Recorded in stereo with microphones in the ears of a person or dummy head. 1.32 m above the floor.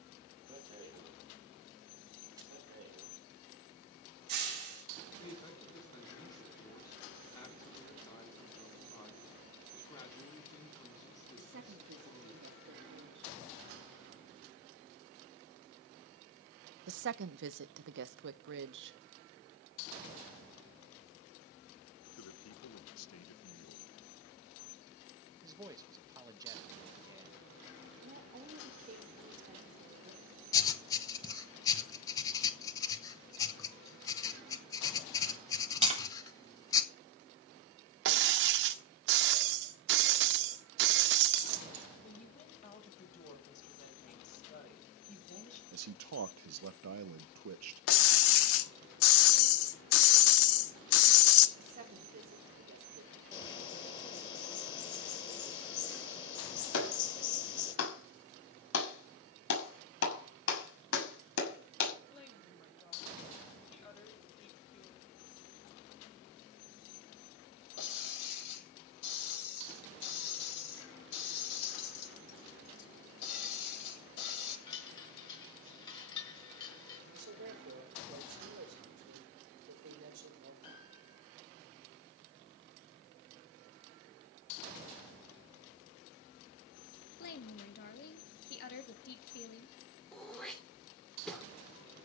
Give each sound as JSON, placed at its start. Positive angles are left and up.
{"t": 0.5, "sound": "a rattle", "side_deg": -20, "distance_m": 4.0}
{"t": 2.5, "sound": "a rattle", "side_deg": -55, "distance_m": 4.5}
{"t": 5.2, "sound": "a man speaking", "side_deg": 20, "distance_m": 3.0}
{"t": 11.4, "sound": "a woman speaking", "side_deg": -70, "distance_m": 1.8}
{"t": 16.9, "sound": "a woman speaking", "side_deg": -60, "distance_m": 0.7}
{"t": 22.2, "sound": "a man speaking", "side_deg": 85, "distance_m": 1.0}
{"t": 25.4, "sound": "a man speaking", "side_deg": -15, "distance_m": 1.1}
{"t": 28.0, "sound": "a woman speaking", "side_deg": -40, "distance_m": 3.5}
{"t": 30.5, "sound": "writing", "side_deg": 20, "distance_m": 1.7}
{"t": 35.8, "sound": "tapping", "side_deg": -35, "distance_m": 3.5}
{"t": 38.0, "sound": "breaking glass", "side_deg": -65, "distance_m": 1.4}
{"t": 42.0, "sound": "a woman speaking", "side_deg": 45, "distance_m": 6.5}
{"t": 45.7, "sound": "a man speaking", "side_deg": -75, "distance_m": 0.6}
{"t": 47.9, "sound": "breaking glass", "side_deg": 75, "distance_m": 1.6}
{"t": 51.6, "sound": "a woman speaking", "side_deg": -45, "distance_m": 4.5}
{"t": 53.3, "sound": "a bird", "side_deg": 25, "distance_m": 5.5}
{"t": 56.7, "sound": "a clap", "side_deg": 65, "distance_m": 6.5}
{"t": 62.1, "sound": "a woman speaking", "side_deg": 30, "distance_m": 4.5}
{"t": 67.8, "sound": "breaking glass", "side_deg": 65, "distance_m": 9.5}
{"t": 74.7, "sound": "a chime", "side_deg": 25, "distance_m": 5.5}
{"t": 77.1, "sound": "a man speaking", "side_deg": -60, "distance_m": 4.5}
{"t": 80.6, "sound": "a piano", "side_deg": 30, "distance_m": 9.5}
{"t": 87.2, "sound": "a woman speaking", "side_deg": 55, "distance_m": 1.3}
{"t": 90.1, "sound": "throat clearing", "side_deg": 5, "distance_m": 3.0}